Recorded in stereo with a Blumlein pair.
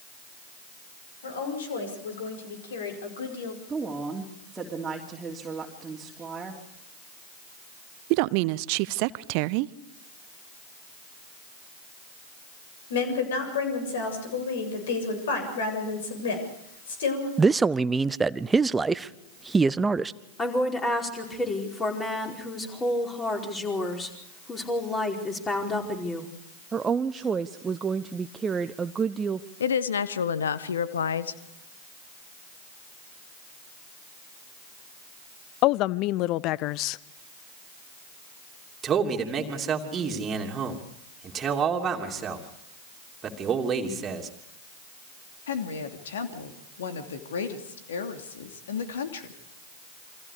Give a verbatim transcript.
Her own choice was going to be carried a good deal. Go on, said the knight to his reluctant squire. You don't mean as chief secretary? Men could not bring themselves to believe that these would fight rather than submit. Still, this only means that in his life, he is an artist. I'm going to ask your pity for a man whose whole heart is yours, whose whole life is bound up in you. Her own choice was going to be carried a good deal. It is natural enough, he replied. Oh, the mean little beggars. Told me to make myself easy and at home, and tell all about myself. But the old lady says, Henrietta Temple, one of the greatest heiresses in the country.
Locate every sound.
1.2 s a woman speaking: 65° left, 6.5 m; by 3.6 s 55° left, 5 m
3.7 s a woman speaking: 10° right, 3 m
8.1 s a woman speaking: 45° right, 0.7 m
12.9 s a woman speaking: 60° left, 7 m
17.4 s a man speaking: 15° right, 0.7 m
20.4 s a woman speaking: 15° left, 5 m
26.7 s a woman speaking: 20° right, 0.8 m
29.6 s a woman speaking: 70° left, 1.3 m
35.6 s a woman speaking: 40° left, 0.7 m
38.8 s a man speaking: 25° right, 3 m
45.5 s a woman speaking: 65° left, 3 m